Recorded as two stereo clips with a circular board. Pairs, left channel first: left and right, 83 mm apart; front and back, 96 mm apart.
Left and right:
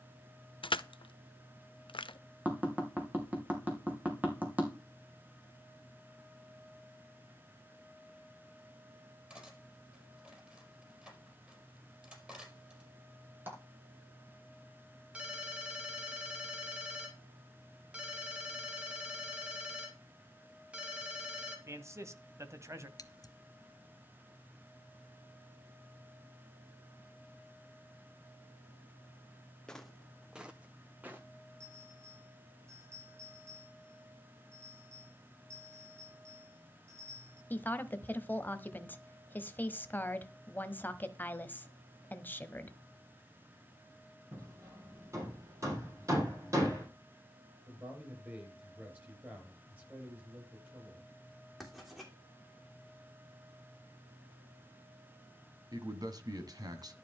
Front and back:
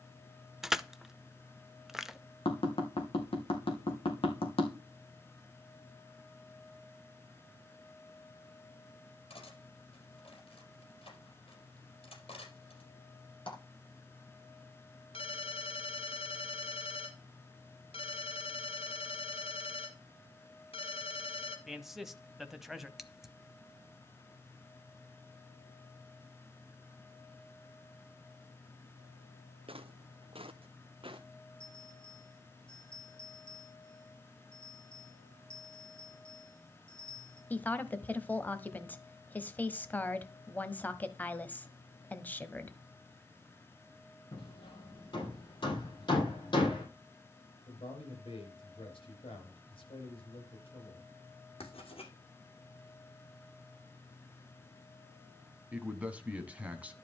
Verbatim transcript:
They insist that the treasure... He thought of the pitiful occupant, his face scarred, one socket eyeless, and shivered. The body had bathed and dressed, he found, in spite of his mental turmoil. It would thus be a tax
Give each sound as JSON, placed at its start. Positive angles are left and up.
{"t": 0.6, "sound": "crushing", "azimuth_deg": 95, "distance_m": 0.5}
{"t": 2.5, "sound": "tapping", "azimuth_deg": -15, "distance_m": 3.0}
{"t": 9.3, "sound": "cutlery clinking", "azimuth_deg": -15, "distance_m": 4.5}
{"t": 13.5, "sound": "a clap", "azimuth_deg": -25, "distance_m": 9.0}
{"t": 15.1, "sound": "a ringtone", "azimuth_deg": -15, "distance_m": 3.0}
{"t": 21.7, "sound": "a man speaking", "azimuth_deg": -95, "distance_m": 1.1}
{"t": 23.0, "sound": "scissors", "azimuth_deg": 95, "distance_m": 1.0}
{"t": 29.7, "sound": "footsteps", "azimuth_deg": 170, "distance_m": 0.7}
{"t": 31.6, "sound": "a bell", "azimuth_deg": -35, "distance_m": 6.0}
{"t": 37.5, "sound": "a woman speaking", "azimuth_deg": 50, "distance_m": 1.2}
{"t": 44.3, "sound": "hammering", "azimuth_deg": -35, "distance_m": 5.0}
{"t": 47.7, "sound": "a man speaking", "azimuth_deg": -20, "distance_m": 6.5}
{"t": 51.6, "sound": "writing", "azimuth_deg": 0, "distance_m": 3.0}
{"t": 55.7, "sound": "a man speaking", "azimuth_deg": -105, "distance_m": 1.7}